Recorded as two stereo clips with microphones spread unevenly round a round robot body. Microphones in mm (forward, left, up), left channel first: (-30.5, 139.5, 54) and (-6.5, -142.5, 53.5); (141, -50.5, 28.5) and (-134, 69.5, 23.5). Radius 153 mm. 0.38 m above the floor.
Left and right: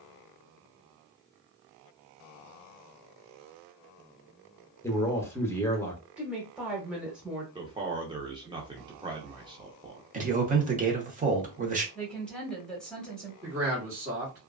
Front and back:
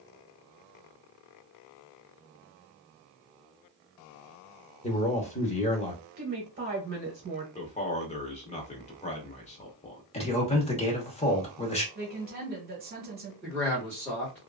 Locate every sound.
4.8 s a man speaking: 25° left, 0.8 m
6.2 s a woman speaking: 170° right, 1.1 m
7.5 s a man speaking: 40° right, 0.8 m
10.1 s a man speaking: 70° right, 1.0 m
11.9 s a woman speaking: straight behind, 1.2 m
13.4 s a man speaking: 105° right, 1.6 m